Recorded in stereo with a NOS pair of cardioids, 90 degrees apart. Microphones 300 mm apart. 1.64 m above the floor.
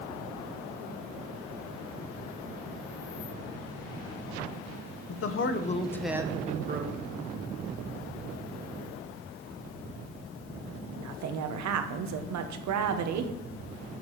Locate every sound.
5.1 s a man speaking: 55° left, 1.2 m; by 7.1 s 40° right, 1.6 m
11.0 s a woman speaking: 70° right, 1.2 m